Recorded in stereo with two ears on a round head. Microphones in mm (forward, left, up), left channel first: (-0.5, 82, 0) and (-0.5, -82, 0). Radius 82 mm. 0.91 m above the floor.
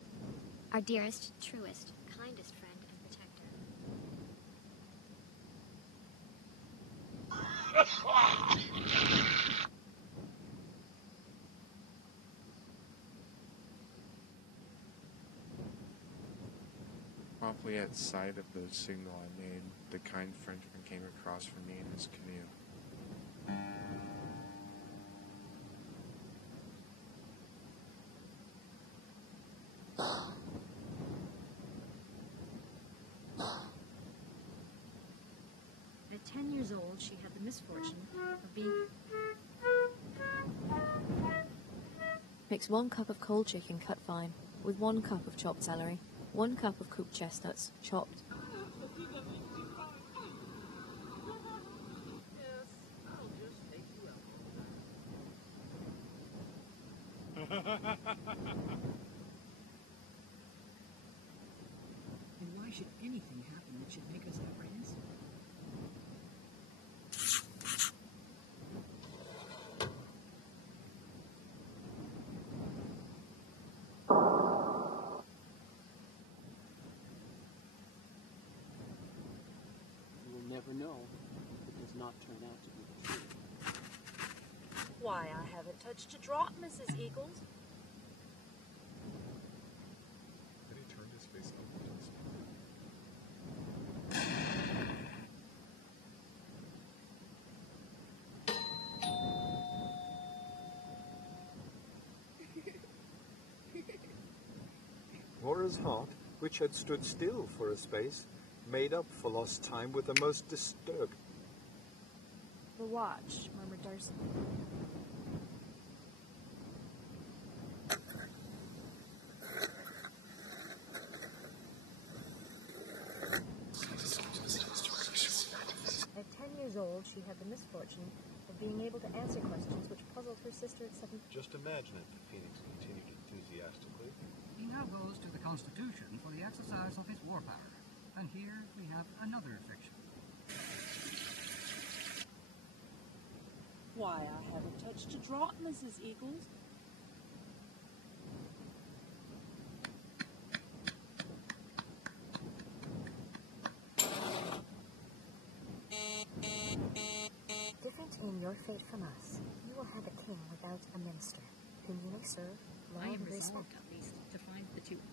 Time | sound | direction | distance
0.7 | a woman speaking | 60° left (ahead or behind) | ?
7.3 | a cough | 35° right (ahead or behind) | ?
17.4 | a man speaking | 40° left (ahead or behind) | ?
23.5 | a guitar | 60° left (ahead or behind) | ?
30.0 | a gunshot | 20° right (ahead or behind) | ?
36.1 | a woman speaking | 55° right (ahead or behind) | ?
37.7 | a flute | 65° left (ahead or behind) | ?
42.5 | a woman speaking | 20° left (ahead or behind) | ?
48.3 | laughter | 25° left (ahead or behind) | ?
52.3 | a woman speaking | 65° left (ahead or behind) | ?
57.3 | laughter | 30° left (ahead or behind) | ?
62.4 | a man speaking | 50° right (ahead or behind) | ?
67.1 | writing | 60° left (ahead or behind) | ?
69.0 | a drawer | 25° left (ahead or behind) | ?
74.1 | an explosion | 35° right (ahead or behind) | ?
80.2 | a woman speaking | 25° left (ahead or behind) | ?
83.0 | footsteps | 85° left | ?
85.0 | a woman speaking | centre (ahead or behind) | ?
86.9 | a snare drum | 50° right (ahead or behind) | ?
90.7 | a man speaking | 65° left (ahead or behind) | ?
94.0 | an explosion | 55° left (ahead or behind) | ?
98.5 | a doorbell | 30° left (ahead or behind) | ?
102.4 | a giggle | 40° right (ahead or behind) | ?
105.4 | a man speaking | 15° left (ahead or behind) | ?
110.2 | a finger snap | 50° left (ahead or behind) | ?
112.8 | a woman speaking | 10° right (ahead or behind) | ?
117.9 | scissors | 20° right (ahead or behind) | ?
123.7 | whispering | 60° right (ahead or behind) | ?
126.2 | a woman speaking | 15° left (ahead or behind) | ?
131.3 | a man speaking | 35° left (ahead or behind) | ?
134.6 | a man speaking | 85° right | ?
140.5 | a running tap | 50° right (ahead or behind) | ?
143.9 | a woman speaking | 30° right (ahead or behind) | ?
149.8 | a clap | 70° right (ahead or behind) | ?
154.0 | a sliding door | 25° left (ahead or behind) | ?
155.9 | an alarm clock | 25° left (ahead or behind) | ?
157.8 | a woman speaking | 15° right (ahead or behind) | ?
163.0 | a woman speaking | 90° left | ?